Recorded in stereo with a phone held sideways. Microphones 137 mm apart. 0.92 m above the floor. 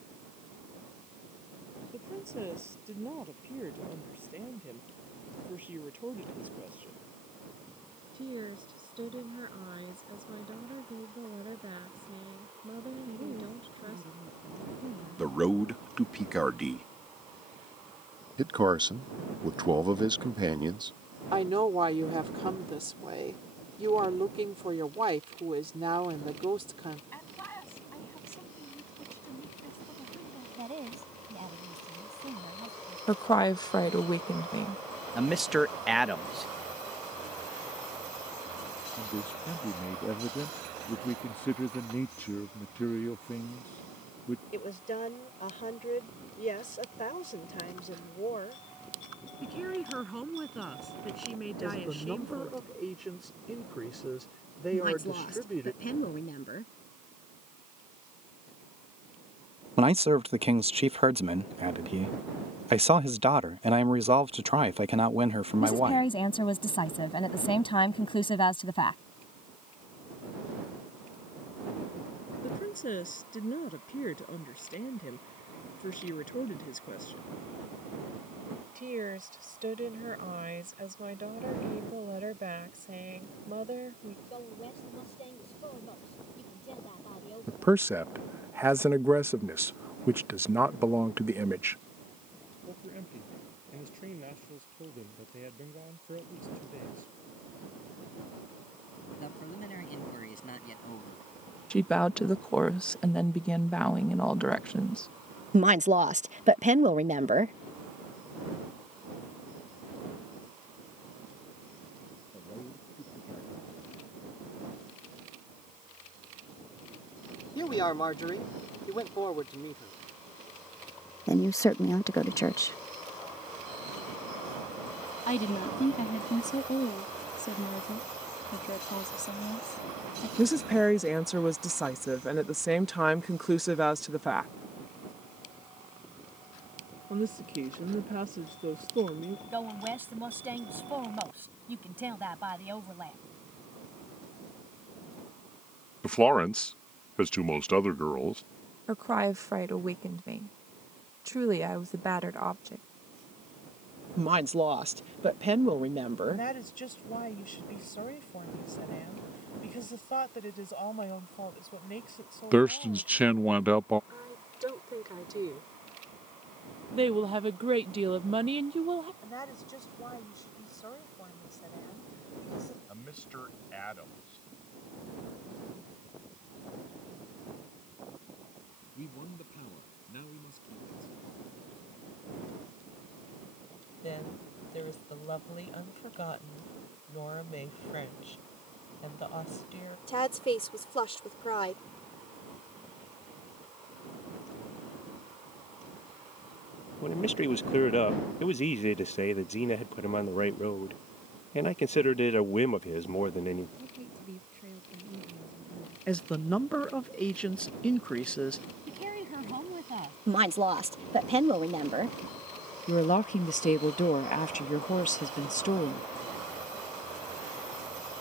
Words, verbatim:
The princess did not appear to understand him, for she retorted his question. Tears stood in her eyes as my daughter gave the letter back, saying, "Mother, we don't trust you." The road to Picardy. Kit Carson, with twelve of his companions. I know why you have come this way. You are looking for your wife, who is now in the ghost country. At last, I have something with which to make this little window. That is, the Adams to sing her husband. A cry of fright awakened me. A Mister Adams. And this can be made evident if we consider the nature of material things. Which it was done a hundred, yes, a thousand times in war. We carry her home with us, that she may die a shameful. As the number of agents increases, they Mike's are distributed. Lost, but Penn will remember. When I served the king's chief herdsman, added he, I saw his daughter, and I am resolved to try if I cannot win her for my wife. Missus Perry's answer was decisive, and at the same time conclusive as to the fact. The princess did not appear to understand him, for she retorted his question. Tears stood in her eyes as my daughter gave the letter back, saying, "Mother, we go west Mustang is foremost. You can tell that by the over." The percept has an aggressiveness which does not belong to the image. Both were empty, and his trained nostrils told him that they had been gone for at least two days. The preliminary inquiry is not yet over. She bowed to the chorus and then began bowing in all directions. Mine's lost, but Penn will remember. Here we are, Marjorie. He went forward to meet her. Then you certainly ought to go to church. I did not think I had been so old, said Margaret, after a pause of silence. Missus Perry's answer was decisive, and at the same time conclusive as to the fact. On this occasion, the passage, though stormy... Going west, the Mustang was foremost. You can tell that by the overlap. To Florence, as to most other girls... A cry of fright awakened me. Truly, I was a battered object. Mine's lost, but Penn will remember. And that is just why you should be sorry for me, said Anne. Because the thought that it is all my own fault is what makes it so Thurston's hard. Chin went up. I don't think I do. They will have a great deal of money, and you will have... And that is just why you should be sorry for me, said Anne. Because a Mister Adams. We won the power. Now we must keep it. Then there was the lovely, unforgotten Nora May French, and the austere... Tad's face was flushed with pride. When a mystery was cleared up, it was easy to say that Xena had put him on the right road, and I considered it a whim of his more than any. As the number of agents increases... We carry her home with us. Mine's lost, but Penn will remember. You are locking the stable door after your horse has been stolen.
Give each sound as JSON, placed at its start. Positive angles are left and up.
{"t": 1.9, "sound": "a woman speaking", "side_deg": -20}
{"t": 8.1, "sound": "a woman speaking", "side_deg": -35}
{"t": 13.1, "sound": "a woman speaking", "side_deg": -75}
{"t": 15.2, "sound": "a man speaking", "side_deg": -5}
{"t": 18.4, "sound": "a man speaking", "side_deg": -35}
{"t": 21.3, "sound": "a woman speaking", "side_deg": -40}
{"t": 27.1, "sound": "a man speaking", "side_deg": 15}
{"t": 30.6, "sound": "a woman speaking", "side_deg": -55}
{"t": 33.1, "sound": "a woman speaking", "side_deg": 30}
{"t": 35.1, "sound": "a man speaking", "side_deg": 0}
{"t": 39.0, "sound": "a man speaking", "side_deg": 15}
{"t": 44.5, "sound": "a woman speaking", "side_deg": 70}
{"t": 49.4, "sound": "a woman speaking", "side_deg": 0}
{"t": 51.6, "sound": "a man speaking", "side_deg": 0}
{"t": 54.7, "sound": "a woman speaking", "side_deg": 85}
{"t": 59.8, "sound": "a man speaking", "side_deg": -45}
{"t": 65.6, "sound": "a woman speaking", "side_deg": 40}
{"t": 72.4, "sound": "a woman speaking", "side_deg": 75}
{"t": 78.8, "sound": "a woman speaking", "side_deg": -80}
{"t": 84.2, "sound": "a woman speaking", "side_deg": 50}
{"t": 87.5, "sound": "a man speaking", "side_deg": -15}
{"t": 92.7, "sound": "a man speaking", "side_deg": -70}
{"t": 99.2, "sound": "a man speaking", "side_deg": 80}
{"t": 101.7, "sound": "a woman speaking", "side_deg": 10}
{"t": 105.5, "sound": "a woman speaking", "side_deg": -60}
{"t": 112.3, "sound": "a man speaking", "side_deg": 20}
{"t": 117.5, "sound": "a man speaking", "side_deg": 35}
{"t": 121.3, "sound": "a woman speaking", "side_deg": 25}
{"t": 125.3, "sound": "a woman speaking", "side_deg": 60}
{"t": 130.4, "sound": "a woman speaking", "side_deg": 0}
{"t": 137.1, "sound": "a woman speaking", "side_deg": -75}
{"t": 139.5, "sound": "a woman speaking", "side_deg": -15}
{"t": 146.0, "sound": "a man speaking", "side_deg": 10}
{"t": 148.9, "sound": "a woman speaking", "side_deg": -20}
{"t": 154.2, "sound": "a woman speaking", "side_deg": -50}
{"t": 156.3, "sound": "a woman speaking", "side_deg": 80}
{"t": 162.5, "sound": "a man speaking", "side_deg": -10}
{"t": 164.1, "sound": "a woman speaking", "side_deg": -30}
{"t": 166.9, "sound": "a woman speaking", "side_deg": -45}
{"t": 169.2, "sound": "a woman speaking", "side_deg": 25}
{"t": 172.9, "sound": "a man speaking", "side_deg": 10}
{"t": 178.9, "sound": "a man speaking", "side_deg": 80}
{"t": 184.0, "sound": "a woman speaking", "side_deg": 55}
{"t": 190.1, "sound": "a woman speaking", "side_deg": 45}
{"t": 197.0, "sound": "a man speaking", "side_deg": 55}
{"t": 203.8, "sound": "a woman speaking", "side_deg": -80}
{"t": 206.1, "sound": "a man speaking", "side_deg": 10}
{"t": 208.9, "sound": "a woman speaking", "side_deg": -80}
{"t": 210.3, "sound": "a woman speaking", "side_deg": -45}
{"t": 212.9, "sound": "a woman speaking", "side_deg": 65}